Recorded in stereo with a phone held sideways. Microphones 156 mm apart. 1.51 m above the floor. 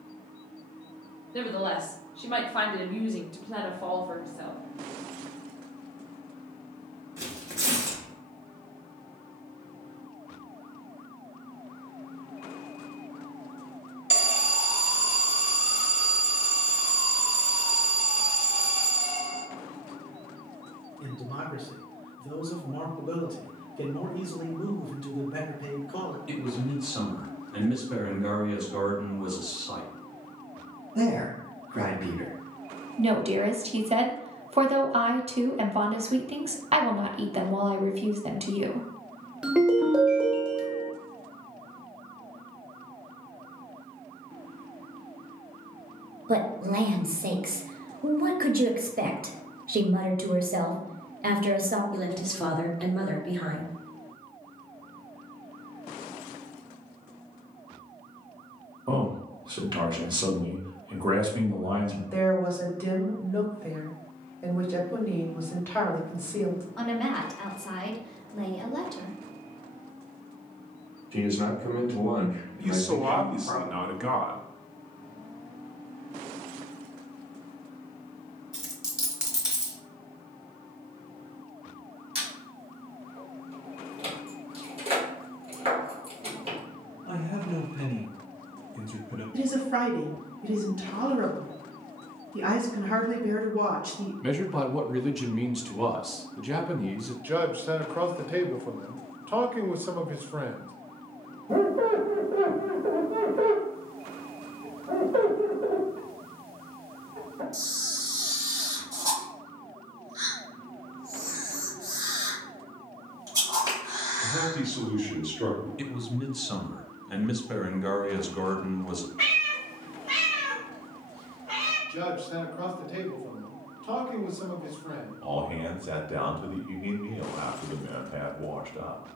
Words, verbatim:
Nevertheless, she might find it amusing to plan a fall for herself. In democracy, those of marked ability can more easily move into the better paid calling. It was midsummer, and Miss Berengaria's garden was a sight. There, cried Peter. No, dearest, he said, for though I, too, am fond of sweet things, I will not eat them while I refuse them to you. But land's sakes, what could you expect? She muttered to herself, after a sob left his father and mother behind. Oh, said Tarzan suddenly, and grasping the lines. There was a dim nook there, in which Eponine was entirely concealed. On a mat outside lay a letter. She has not come into lunch. He's so obviously not a god. It is a Friday. It is intolerable. The eyes can hardly bear to watch the... Measured by what religion means to us, the Japanese... The judge sat across the table from them, talking with some of his friends. A happy solution struck me. It was midsummer, and Miss Berengaria's garden was... Judge sat across the table from them, talking with some of his friends. All hands sat down to the evening meal after the men had washed up.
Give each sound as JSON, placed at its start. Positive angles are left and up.
{"t": 1.3, "sound": "a woman speaking", "side_deg": 65, "distance_m": 1.2}
{"t": 7.2, "sound": "tearing paper", "side_deg": -20, "distance_m": 1.0}
{"t": 14.1, "sound": "an alarm", "side_deg": 45, "distance_m": 0.8}
{"t": 21.0, "sound": "a man speaking", "side_deg": 30, "distance_m": 1.0}
{"t": 26.3, "sound": "a man speaking", "side_deg": -5, "distance_m": 1.2}
{"t": 30.9, "sound": "a man speaking", "side_deg": -55, "distance_m": 1.8}
{"t": 33.0, "sound": "a woman speaking", "side_deg": -40, "distance_m": 0.6}
{"t": 39.4, "sound": "a ringtone", "side_deg": -5, "distance_m": 0.7}
{"t": 46.3, "sound": "a woman speaking", "side_deg": -70, "distance_m": 0.7}
{"t": 51.9, "sound": "a woman speaking", "side_deg": 5, "distance_m": 1.2}
{"t": 58.9, "sound": "a man speaking", "side_deg": -30, "distance_m": 1.0}
{"t": 62.1, "sound": "a woman speaking", "side_deg": 15, "distance_m": 1.2}
{"t": 66.8, "sound": "a woman speaking", "side_deg": 5, "distance_m": 1.1}
{"t": 71.1, "sound": "a man speaking", "side_deg": -35, "distance_m": 1.4}
{"t": 72.6, "sound": "a man speaking", "side_deg": -5, "distance_m": 0.7}
{"t": 78.5, "sound": "a dropped coin", "side_deg": -5, "distance_m": 1.1}
{"t": 82.2, "sound": "a squeak", "side_deg": -40, "distance_m": 1.3}
{"t": 87.0, "sound": "a man speaking", "side_deg": 60, "distance_m": 1.1}
{"t": 89.3, "sound": "a woman speaking", "side_deg": -60, "distance_m": 1.9}
{"t": 94.2, "sound": "a man speaking", "side_deg": 0, "distance_m": 0.7}
{"t": 97.2, "sound": "a man speaking", "side_deg": -10, "distance_m": 0.5}
{"t": 101.5, "sound": "a squeak", "side_deg": -40, "distance_m": 1.3}
{"t": 107.5, "sound": "a camera shutter", "side_deg": -25, "distance_m": 1.5}
{"t": 114.2, "sound": "a man speaking", "side_deg": -20, "distance_m": 1.9}
{"t": 115.8, "sound": "a man speaking", "side_deg": 0, "distance_m": 0.7}
{"t": 119.2, "sound": "a cat meowing", "side_deg": -45, "distance_m": 2.0}
{"t": 121.9, "sound": "a man speaking", "side_deg": -35, "distance_m": 1.7}
{"t": 125.2, "sound": "a man speaking", "side_deg": -35, "distance_m": 0.6}